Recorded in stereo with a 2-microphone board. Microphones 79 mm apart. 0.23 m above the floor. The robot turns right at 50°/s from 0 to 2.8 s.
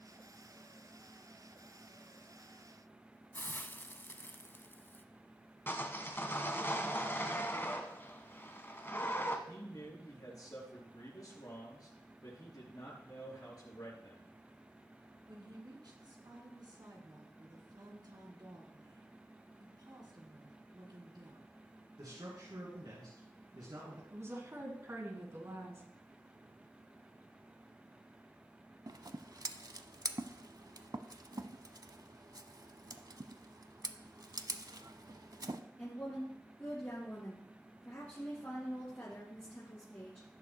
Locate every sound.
3.3 s a hiss: 30° left (ahead or behind), 0.5 m
5.7 s sawing: 30° left (ahead or behind), 1.1 m
9.5 s a man speaking: 50° left (ahead or behind), 4 m
15.3 s a woman speaking: 60° right (ahead or behind), 2 m
22.0 s a man speaking: 55° right (ahead or behind), 2.5 m
24.1 s a woman speaking: 35° right (ahead or behind), 2 m
28.9 s scissors: 55° right (ahead or behind), 0.6 m
35.8 s a woman speaking: 30° left (ahead or behind), 3.5 m